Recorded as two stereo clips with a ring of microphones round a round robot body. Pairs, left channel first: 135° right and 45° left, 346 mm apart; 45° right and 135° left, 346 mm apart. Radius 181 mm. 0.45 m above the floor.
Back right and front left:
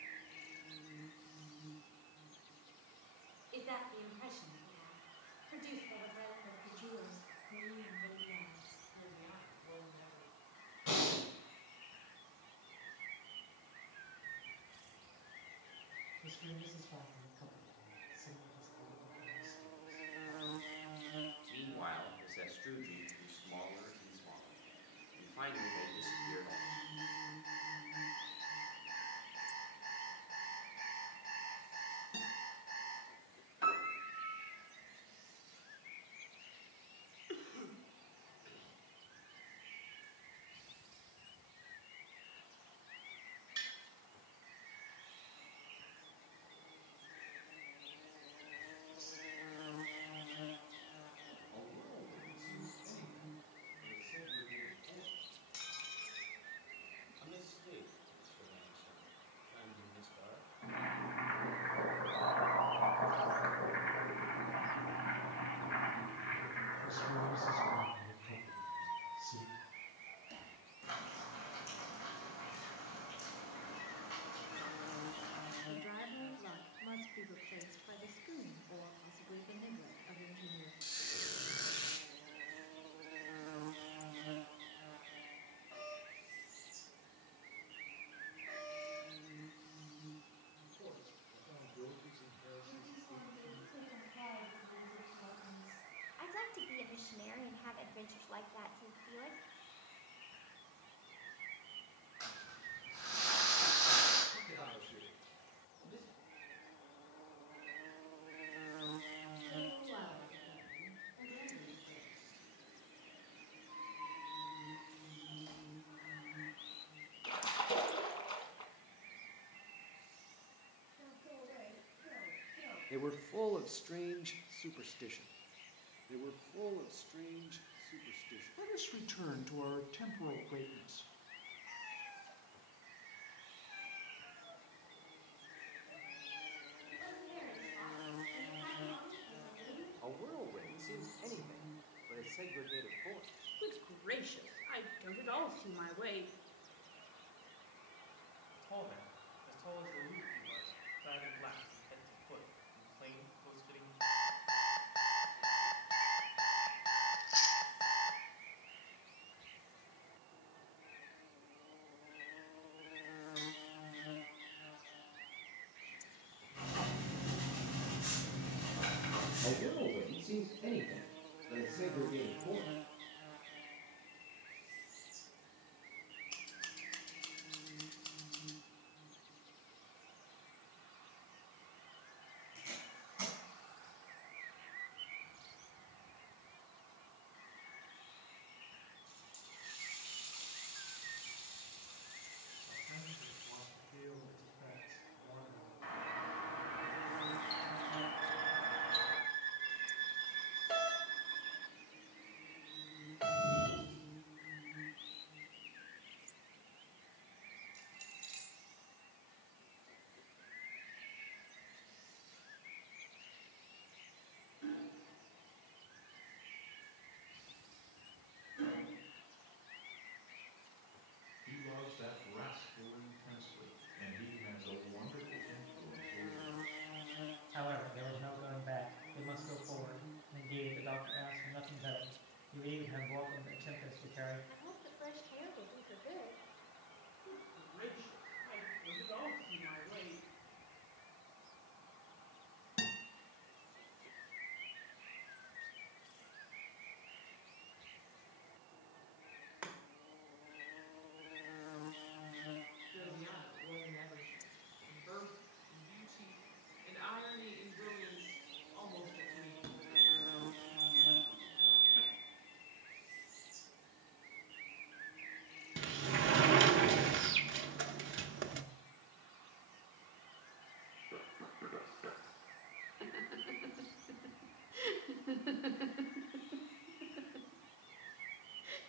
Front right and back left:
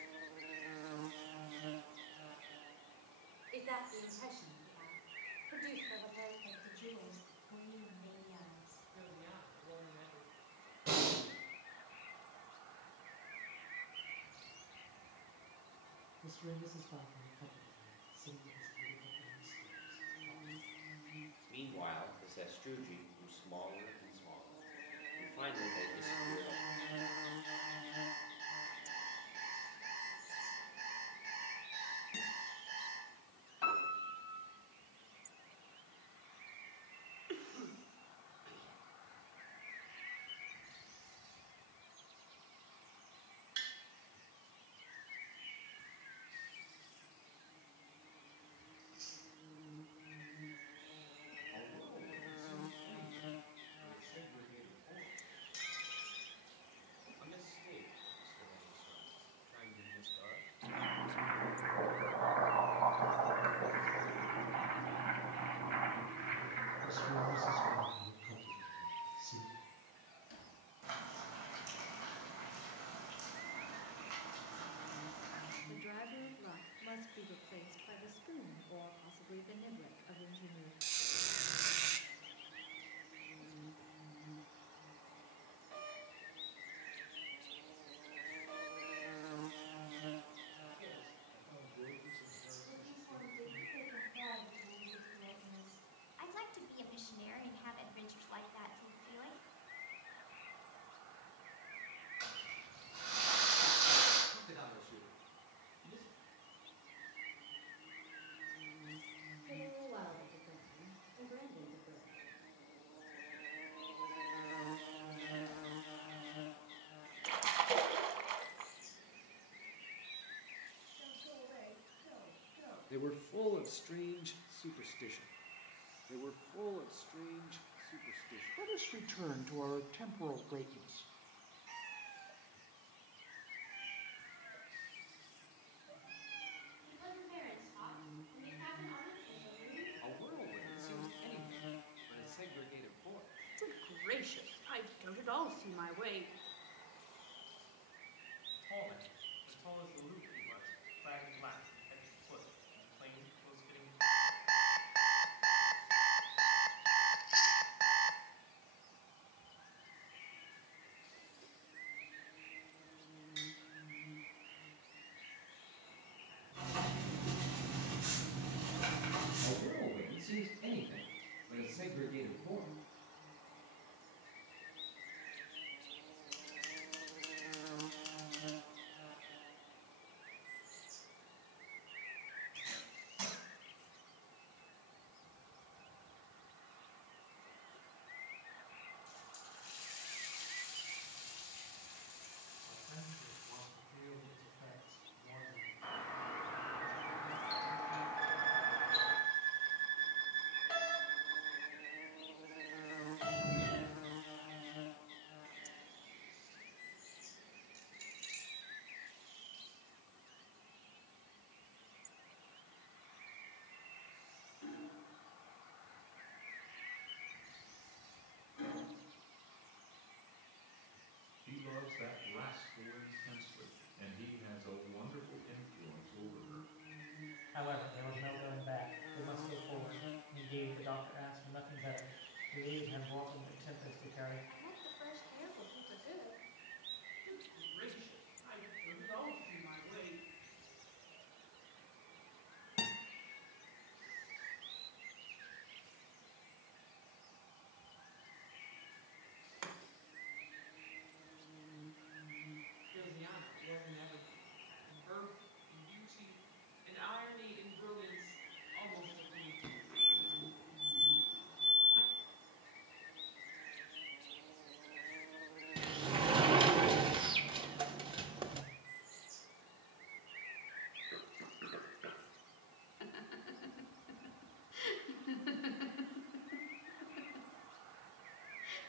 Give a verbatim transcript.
Is that the impression you have? Produced by the person of the jewels, green woolly eyes. Really are, rolling over. Mister and Missus Falcon accompanied me, sitting at his idle behind the Meanwhile, his astrugi grew smaller and smaller, and finally they disappeared altogether. A mistake, Mister Langstroth. Trying to be a star? Mister and Missus Falcon accompanied me, sitting. The driver of luck must be replaced by the spoon, or possibly the Nebrek of ingenuity. With these holidays, they can fly with the wings of politeness. I'd like to be a missionary and have adventures like that, said Felix. Knock it down, monsieur. Miss... They roll out of the garden, abandon the birds. They were full of strange superstition. They were full of strange superstition. Let us return to our temporal greatness. It was a marriage talk, and the Patamon was a whirlwind. A whirlwind seems anything but a segregated force. Good gracious, I don't at all see my way. A tall man, as tall as the roof he was, clad in black from head to foot, in plain, close-fitting... A whirlwind seems anything but a segregated force. Archangel wants to feel its effects more than before. He loves that rascal intensely, and he has a wonderful influence over her. However, there was no going back. They must go forward. Indeed, the doctor asked for nothing better. The lead had welcomed a tempest to carry. I hope the fresh air will do her good. Good gracious, I don't at all see my way. Josiana, glowing in everything, in birth, in beauty, in irony, in brilliance, almost a queen.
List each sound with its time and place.
3.5 s a woman speaking: 95° left, 1.5 m
6.4 s a woman speaking: 65° right, 3 m
8.9 s a woman speaking: 170° right, 2 m
10.9 s breathing: 165° right, 2.5 m
16.2 s a man speaking: 150° right, 3.5 m
21.5 s a man speaking: 105° right, 1.9 m
25.5 s an alarm clock: 160° left, 6 m
32.1 s a guitar: 80° right, 2.5 m
33.6 s a piano: 80° right, 4 m
37.3 s a cough: straight behind, 1.8 m
43.6 s tapping: 125° left, 2.5 m
48.8 s chewing: 165° left, 3 m
51.5 s a man speaking: 70° right, 3 m
55.5 s dishes clattering: 95° right, 1.1 m
57.2 s a man speaking: 115° left, 2.5 m
60.6 s boiling: 165° left, 3 m
66.8 s a man speaking: 170° right, 5 m
68.4 s a squeak: 25° right, 2.5 m
70.8 s frying: 160° left, 5.5 m
75.7 s a woman speaking: 90° right, 1.1 m
80.8 s a squeak: 150° left, 0.7 m
85.7 s a doorbell: 145° left, 5.5 m
90.6 s a man speaking: 150° left, 6.5 m
92.7 s a woman speaking: 150° left, 3.5 m
96.2 s a woman speaking: 50° right, 1.4 m
102.2 s crumpling: 145° left, 5.5 m
104.3 s a man speaking: straight behind, 4.5 m
109.5 s a woman speaking: 165° right, 2.0 m
113.7 s a squeak: 120° right, 2 m
117.2 s a splash: 150° left, 0.9 m
121.0 s a man speaking: 115° left, 4 m
122.9 s a man speaking: 50° right, 0.8 m
126.1 s a man speaking: 50° left, 0.8 m
128.6 s a woman speaking: 145° right, 1.0 m
131.7 s a cat meowing: 175° right, 1.4 m
136.8 s a woman speaking: 135° left, 4.5 m
140.0 s a man speaking: 35° right, 1.1 m
143.6 s a woman speaking: 175° left, 1.3 m
148.6 s a man speaking: 70° right, 2 m
154.0 s an alarm clock: 150° left, 1.0 m
157.1 s chewing: 100° right, 0.7 m
163.4 s tapping: straight behind, 4.5 m
166.5 s writing: 175° left, 6 m
169.4 s a man speaking: 130° left, 7 m
176.3 s scissors: 65° right, 1.2 m
182.6 s tape being pulled: 125° left, 5 m
189.1 s a running tap: 60° right, 2.0 m
192.7 s a man speaking: 85° right, 3 m
195.8 s a doorbell: 125° right, 3.5 m
198.2 s a violin: 90° left, 0.5 m
200.7 s a doorbell: 40° right, 2 m
203.2 s a whoosh: 100° right, 2.5 m
207.8 s keys jangling: 115° left, 1.9 m
214.6 s hammering: 85° right, 4 m
221.4 s a man speaking: 170° left, 3 m
227.5 s a man speaking: 35° right, 2.5 m
234.5 s a woman speaking: 70° right, 1.4 m
237.2 s a woman speaking: 150° left, 7 m
242.8 s a guitar: 80° right, 1.0 m
249.6 s chopping: 130° left, 1.7 m
252.9 s a woman speaking: 145° left, 6 m
259.6 s a fire alarm: 35° left, 2 m
265.8 s a sliding door: 70° left, 0.8 m
271.1 s knocking: 125° left, 7 m
273.0 s laughter: 35° right, 1.7 m